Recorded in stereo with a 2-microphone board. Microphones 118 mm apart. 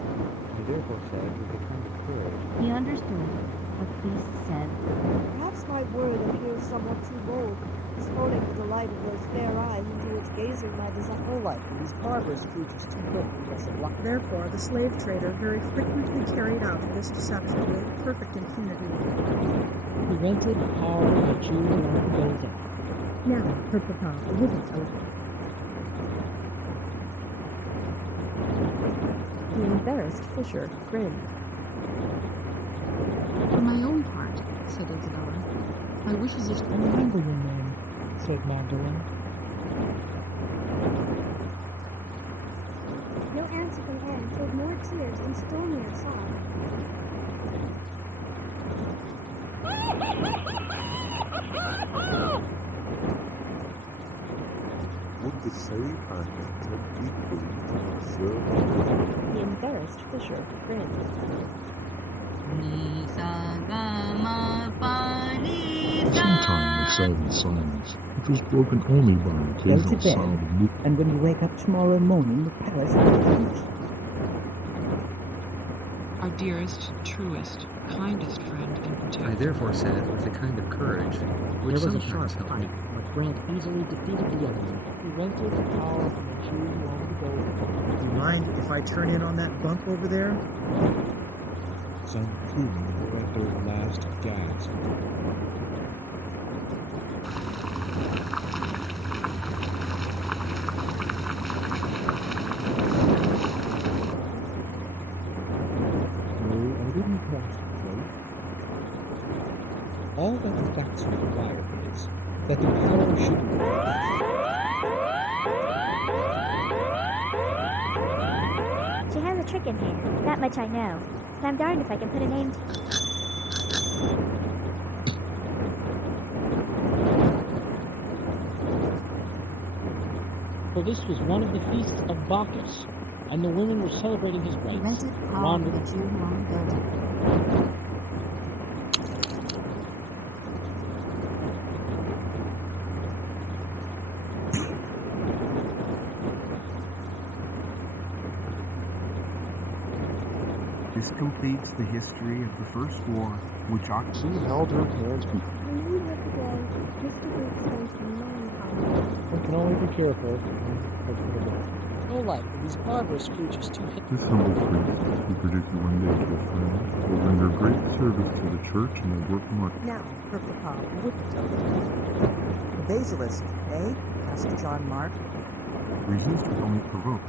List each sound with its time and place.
0.5 s a man speaking: 80° right
2.6 s a woman speaking: 20° right (ahead or behind)
5.3 s a woman speaking: 70° right (ahead or behind)
11.3 s a man speaking: 25° right (ahead or behind)
14.0 s a woman speaking: 30° right (ahead or behind)
20.1 s a woman speaking: 50° right (ahead or behind)
23.2 s a woman speaking: 25° left (ahead or behind)
29.6 s a woman speaking: centre (ahead or behind)
33.6 s a woman speaking: 35° left (ahead or behind)
36.7 s a woman speaking: 75° right (ahead or behind)
43.3 s a woman speaking: 80° right
49.6 s laughter: 10° right (ahead or behind)
55.2 s a man speaking: 25° left (ahead or behind)
59.3 s a woman speaking: 70° right (ahead or behind)
62.4 s singing: 5° right (ahead or behind)
66.1 s a man speaking: 40° right (ahead or behind)
69.7 s a man speaking: 80° right
76.2 s a woman speaking: 5° right (ahead or behind)
79.2 s a man speaking: 5° right (ahead or behind)
81.7 s a man speaking: 50° right (ahead or behind)
85.0 s a woman speaking: 50° right (ahead or behind)
88.0 s a man speaking: 35° right (ahead or behind)
92.1 s a man speaking: 60° left (ahead or behind)
97.2 s boiling: centre (ahead or behind)
106.4 s a man speaking: 65° right (ahead or behind)
110.2 s a man speaking: 65° left (ahead or behind)
113.6 s a siren: 5° left (ahead or behind); by 119.0 s 10° left (ahead or behind)
119.1 s a woman speaking: centre (ahead or behind)
122.7 s a bicycle bell: 5° right (ahead or behind)
125.1 s a drawer: 45° right (ahead or behind)
130.8 s a man speaking: 45° left (ahead or behind)
134.7 s a woman speaking: 30° right (ahead or behind)
138.9 s a splash: 60° right (ahead or behind)
144.5 s a clunk: 20° right (ahead or behind)
150.9 s a man speaking: 20° left (ahead or behind)
154.1 s a man speaking: 40° right (ahead or behind)
155.6 s a woman speaking: 15° left (ahead or behind)
159.3 s a man speaking: 70° right (ahead or behind)
162.1 s a man speaking: 5° right (ahead or behind)
164.1 s a man speaking: 20° right (ahead or behind)
169.8 s a woman speaking: 5° right (ahead or behind)
172.8 s a man speaking: 25° right (ahead or behind)
176.1 s a man speaking: 20° right (ahead or behind)